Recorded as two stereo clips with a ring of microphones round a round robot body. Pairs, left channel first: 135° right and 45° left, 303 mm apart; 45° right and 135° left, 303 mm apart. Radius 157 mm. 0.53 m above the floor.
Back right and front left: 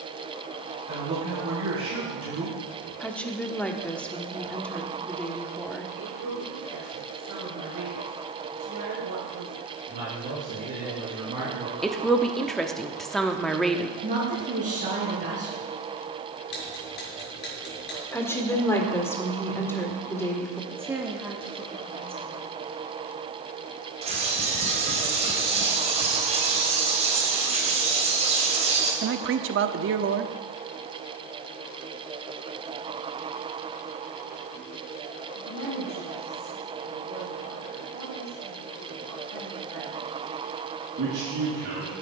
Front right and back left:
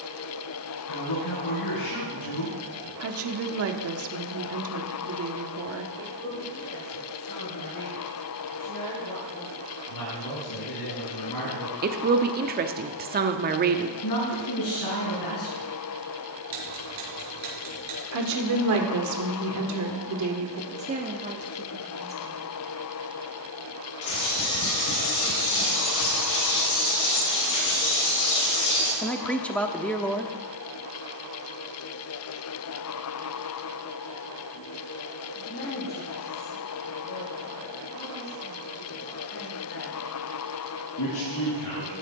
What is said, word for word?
Now look out where you're shooting to. Had she been like this when he entered the day before? It will be interesting to some of my reading. Not that he was shy or bashful. Had she been like this when he entered the day before? Can I preach about the dear Lord? Which do you count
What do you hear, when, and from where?
0.9 s a man speaking: 30° right, 7 m
3.0 s a woman speaking: 140° left, 1.2 m
6.0 s a woman speaking: 15° left, 3 m
9.9 s a man speaking: 20° right, 6.5 m
11.8 s a woman speaking: 140° left, 1.0 m
14.0 s a woman speaking: 20° right, 6.5 m
16.5 s ticking: 170° left, 5.5 m
18.1 s a woman speaking: 145° left, 1.6 m
20.7 s a woman speaking: 115° left, 1.3 m
24.0 s a bird: 25° right, 3 m
29.0 s a man speaking: 40° left, 0.7 m
35.4 s a woman speaking: 105° right, 3.5 m
41.0 s a man speaking: 10° right, 5.5 m